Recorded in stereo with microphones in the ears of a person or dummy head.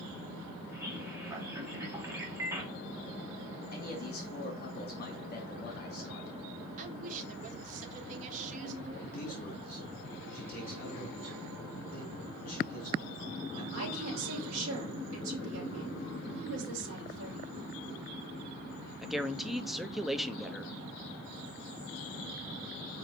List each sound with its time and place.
0.7 s a man speaking: 15° right (ahead or behind), 2.5 m
3.7 s a man speaking: 55° left (ahead or behind), 2 m
6.8 s a woman speaking: 45° right (ahead or behind), 1.3 m
9.0 s a man speaking: 45° left (ahead or behind), 3 m
13.7 s a woman speaking: 75° right (ahead or behind), 3 m
19.0 s a woman speaking: centre (ahead or behind), 0.5 m